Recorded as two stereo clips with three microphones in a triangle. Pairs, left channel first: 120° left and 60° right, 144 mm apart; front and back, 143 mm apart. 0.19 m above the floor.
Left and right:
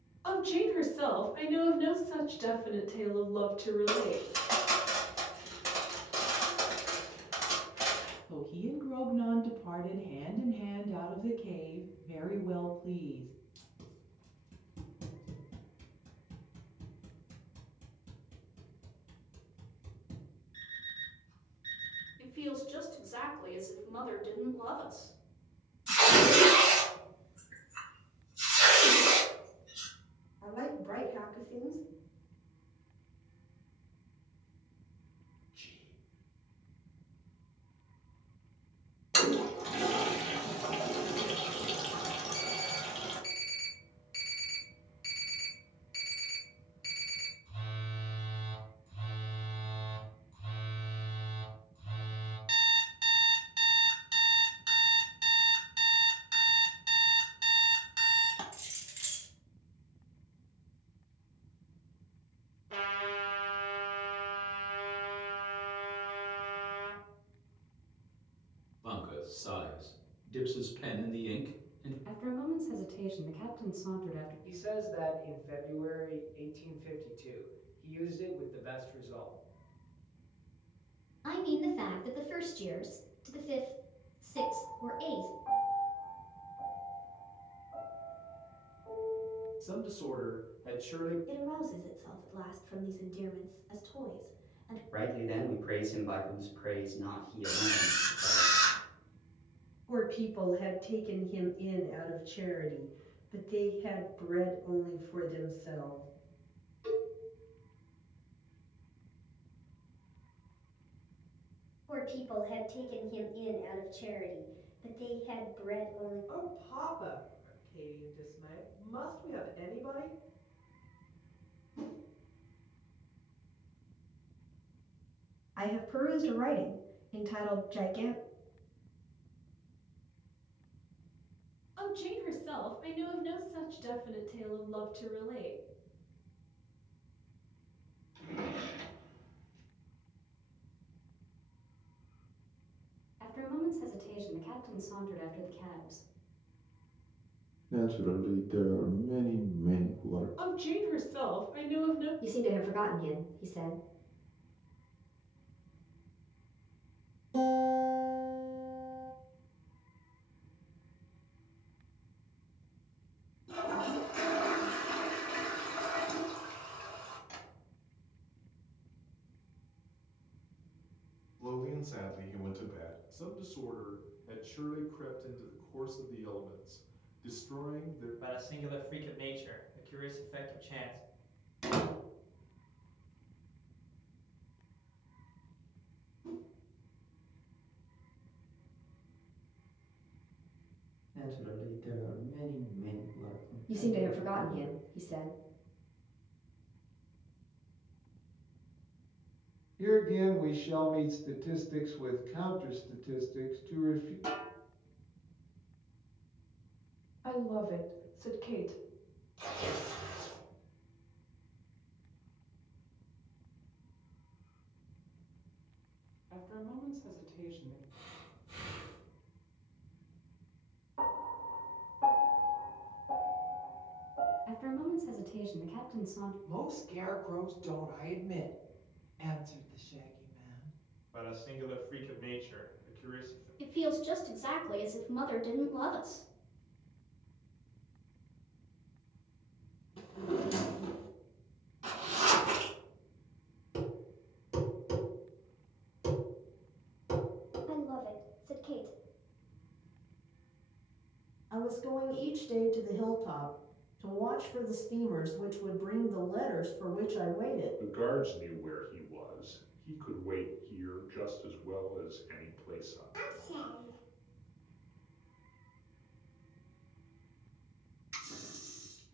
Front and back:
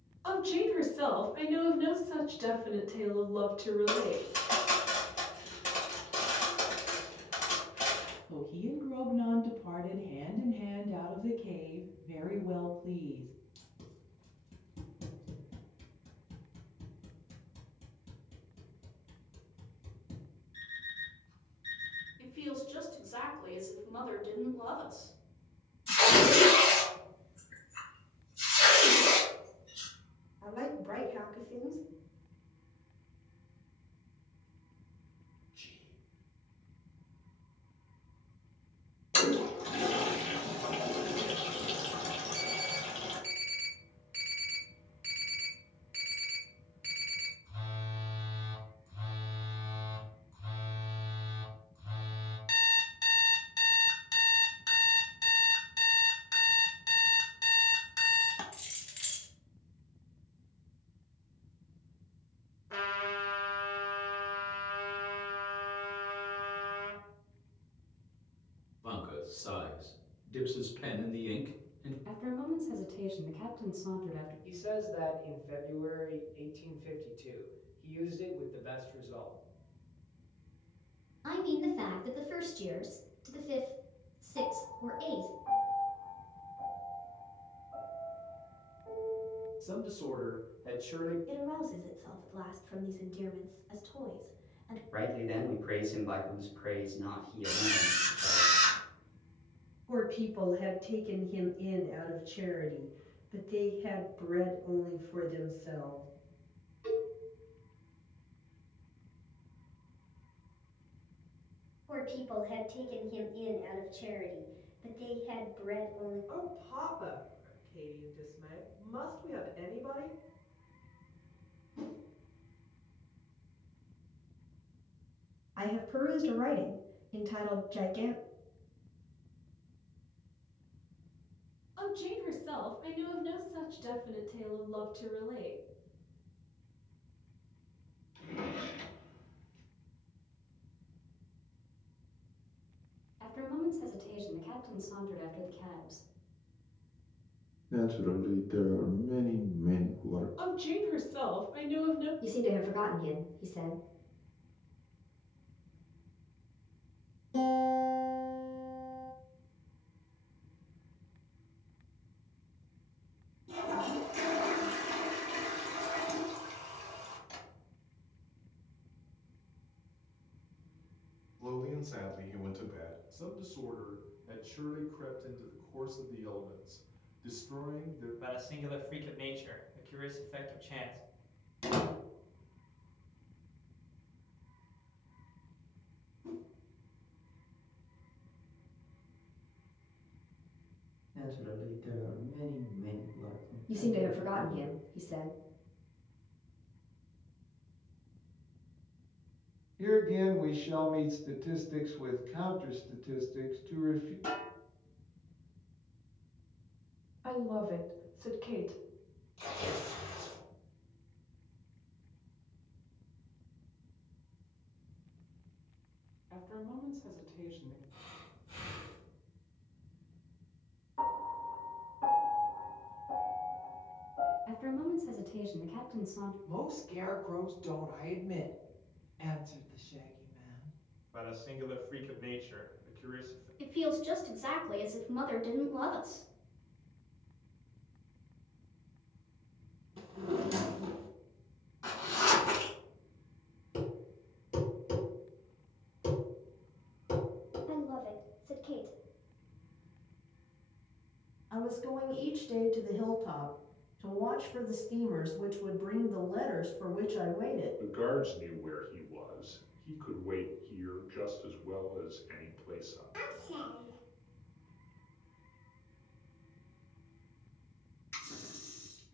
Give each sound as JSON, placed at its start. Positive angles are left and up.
{"t": 0.2, "sound": "a woman speaking", "azimuth_deg": 155, "distance_m": 1.2}
{"t": 3.9, "sound": "a dropped coin", "azimuth_deg": 5, "distance_m": 1.5}
{"t": 8.3, "sound": "a woman speaking", "azimuth_deg": 15, "distance_m": 1.9}
{"t": 13.6, "sound": "tape being pulled", "azimuth_deg": -40, "distance_m": 1.6}
{"t": 20.5, "sound": "an alarm clock", "azimuth_deg": -40, "distance_m": 1.8}
{"t": 22.2, "sound": "a woman speaking", "azimuth_deg": -25, "distance_m": 2.0}
{"t": 25.9, "sound": "tearing paper", "azimuth_deg": 20, "distance_m": 1.8}
{"t": 30.4, "sound": "a woman speaking", "azimuth_deg": 90, "distance_m": 1.1}
{"t": 35.5, "sound": "whispering", "azimuth_deg": 20, "distance_m": 1.6}
{"t": 39.1, "sound": "a toilet flushing", "azimuth_deg": 30, "distance_m": 0.9}
{"t": 42.3, "sound": "an alarm", "azimuth_deg": 120, "distance_m": 1.1}
{"t": 47.5, "sound": "a phone buzzing", "azimuth_deg": 120, "distance_m": 1.0}
{"t": 52.5, "sound": "an alarm clock", "azimuth_deg": -40, "distance_m": 0.6}
{"t": 58.5, "sound": "keys jangling", "azimuth_deg": -75, "distance_m": 0.7}
{"t": 62.7, "sound": "a trumpet", "azimuth_deg": -65, "distance_m": 0.9}
{"t": 68.8, "sound": "a man speaking", "azimuth_deg": 40, "distance_m": 1.4}
{"t": 72.0, "sound": "a woman speaking", "azimuth_deg": -150, "distance_m": 1.4}
{"t": 74.4, "sound": "a man speaking", "azimuth_deg": 5, "distance_m": 1.9}
{"t": 81.2, "sound": "a woman speaking", "azimuth_deg": -165, "distance_m": 1.1}
{"t": 84.4, "sound": "a piano", "azimuth_deg": -110, "distance_m": 1.8}
{"t": 89.6, "sound": "a man speaking", "azimuth_deg": 25, "distance_m": 1.8}
{"t": 91.3, "sound": "a woman speaking", "azimuth_deg": -45, "distance_m": 1.6}
{"t": 94.9, "sound": "a man speaking", "azimuth_deg": 70, "distance_m": 1.1}
{"t": 97.4, "sound": "a camera shutter", "azimuth_deg": 180, "distance_m": 0.6}
{"t": 99.9, "sound": "a woman speaking", "azimuth_deg": 155, "distance_m": 1.0}
{"t": 106.8, "sound": "a cowbell", "azimuth_deg": -110, "distance_m": 1.5}
{"t": 111.9, "sound": "a woman speaking", "azimuth_deg": 120, "distance_m": 1.6}
{"t": 116.3, "sound": "a woman speaking", "azimuth_deg": 125, "distance_m": 1.2}
{"t": 121.8, "sound": "a whoosh", "azimuth_deg": -100, "distance_m": 1.2}
{"t": 125.6, "sound": "a woman speaking", "azimuth_deg": -135, "distance_m": 1.5}
{"t": 131.8, "sound": "a woman speaking", "azimuth_deg": 30, "distance_m": 1.8}
{"t": 138.2, "sound": "a drawer", "azimuth_deg": 5, "distance_m": 1.1}
{"t": 143.2, "sound": "a woman speaking", "azimuth_deg": 0, "distance_m": 1.5}
{"t": 147.7, "sound": "a man speaking", "azimuth_deg": -50, "distance_m": 2.0}
{"t": 150.4, "sound": "a woman speaking", "azimuth_deg": 10, "distance_m": 1.9}
{"t": 152.2, "sound": "a woman speaking", "azimuth_deg": 10, "distance_m": 1.9}
{"t": 157.3, "sound": "a guitar", "azimuth_deg": -25, "distance_m": 1.1}
{"t": 163.5, "sound": "a toilet flushing", "azimuth_deg": -160, "distance_m": 0.6}
{"t": 167.3, "sound": "tapping", "azimuth_deg": 0, "distance_m": 1.9}
{"t": 171.4, "sound": "a man speaking", "azimuth_deg": -105, "distance_m": 1.5}
{"t": 173.1, "sound": "a man speaking", "azimuth_deg": -160, "distance_m": 1.2}
{"t": 178.2, "sound": "a man speaking", "azimuth_deg": -90, "distance_m": 1.3}
{"t": 181.6, "sound": "a door slam", "azimuth_deg": -150, "distance_m": 1.0}
{"t": 186.2, "sound": "a whoosh", "azimuth_deg": -115, "distance_m": 1.1}
{"t": 191.1, "sound": "a man speaking", "azimuth_deg": 0, "distance_m": 1.9}
{"t": 193.7, "sound": "a woman speaking", "azimuth_deg": -45, "distance_m": 1.8}
{"t": 199.8, "sound": "a man speaking", "azimuth_deg": -115, "distance_m": 1.0}
{"t": 204.2, "sound": "a snare drum", "azimuth_deg": 5, "distance_m": 2.0}
{"t": 207.2, "sound": "a woman speaking", "azimuth_deg": 120, "distance_m": 1.0}
{"t": 209.4, "sound": "tearing paper", "azimuth_deg": -20, "distance_m": 2.0}
{"t": 216.3, "sound": "a woman speaking", "azimuth_deg": -60, "distance_m": 1.8}
{"t": 217.9, "sound": "breathing", "azimuth_deg": -25, "distance_m": 1.9}
{"t": 221.0, "sound": "a piano", "azimuth_deg": -25, "distance_m": 1.3}
{"t": 224.5, "sound": "a woman speaking", "azimuth_deg": -15, "distance_m": 1.2}
{"t": 226.4, "sound": "a woman speaking", "azimuth_deg": -15, "distance_m": 1.3}
{"t": 231.1, "sound": "a man speaking", "azimuth_deg": -175, "distance_m": 1.3}
{"t": 233.6, "sound": "a woman speaking", "azimuth_deg": 105, "distance_m": 1.2}
{"t": 240.0, "sound": "a drawer", "azimuth_deg": 150, "distance_m": 0.5}
{"t": 241.8, "sound": "a zipper", "azimuth_deg": -60, "distance_m": 1.0}
{"t": 243.7, "sound": "a thud", "azimuth_deg": 5, "distance_m": 1.7}
{"t": 247.7, "sound": "a woman speaking", "azimuth_deg": -20, "distance_m": 1.5}
{"t": 251.5, "sound": "a woman speaking", "azimuth_deg": -65, "distance_m": 1.1}
{"t": 257.8, "sound": "a man speaking", "azimuth_deg": -100, "distance_m": 1.8}
{"t": 263.1, "sound": "a child speaking", "azimuth_deg": 100, "distance_m": 0.9}
{"t": 268.1, "sound": "a running tap", "azimuth_deg": -35, "distance_m": 0.9}